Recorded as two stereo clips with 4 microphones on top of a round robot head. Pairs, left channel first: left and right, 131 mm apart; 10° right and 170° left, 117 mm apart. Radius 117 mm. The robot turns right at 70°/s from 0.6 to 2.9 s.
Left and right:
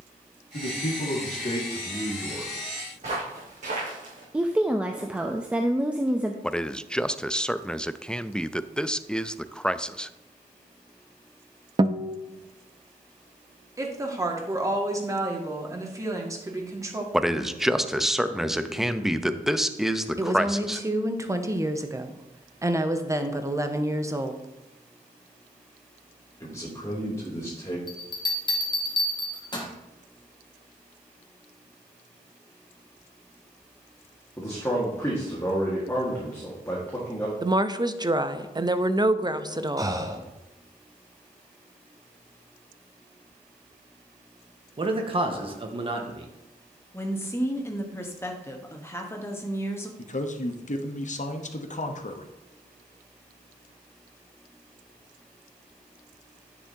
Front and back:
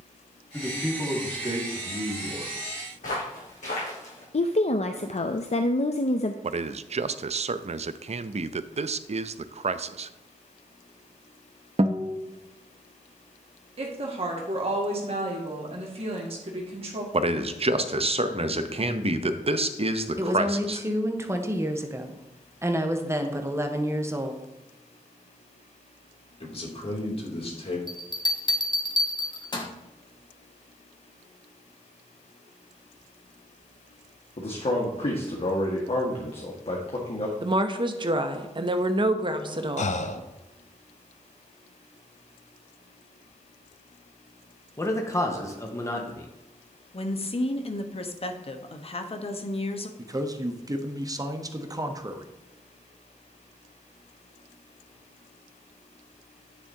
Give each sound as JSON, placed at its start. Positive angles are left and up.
{"t": 0.5, "sound": "a man speaking", "azimuth_deg": 70, "distance_m": 1.9}
{"t": 3.0, "sound": "footsteps", "azimuth_deg": -40, "distance_m": 3.5}
{"t": 4.3, "sound": "a woman speaking", "azimuth_deg": -10, "distance_m": 0.5}
{"t": 6.4, "sound": "a man speaking", "azimuth_deg": 175, "distance_m": 0.5}
{"t": 11.8, "sound": "a guitar", "azimuth_deg": -145, "distance_m": 0.6}
{"t": 13.8, "sound": "a woman speaking", "azimuth_deg": -155, "distance_m": 2.0}
{"t": 17.1, "sound": "a man speaking", "azimuth_deg": -175, "distance_m": 0.8}
{"t": 20.2, "sound": "a woman speaking", "azimuth_deg": -140, "distance_m": 1.0}
{"t": 26.4, "sound": "a man speaking", "azimuth_deg": 20, "distance_m": 3.0}
{"t": 27.9, "sound": "a bell", "azimuth_deg": 35, "distance_m": 1.6}
{"t": 34.4, "sound": "a man speaking", "azimuth_deg": 20, "distance_m": 1.7}
{"t": 37.4, "sound": "a woman speaking", "azimuth_deg": -150, "distance_m": 0.7}
{"t": 39.8, "sound": "breathing", "azimuth_deg": -25, "distance_m": 0.5}
{"t": 44.8, "sound": "a man speaking", "azimuth_deg": -65, "distance_m": 1.2}
{"t": 46.9, "sound": "a woman speaking", "azimuth_deg": 20, "distance_m": 1.2}
{"t": 50.0, "sound": "a man speaking", "azimuth_deg": 110, "distance_m": 1.0}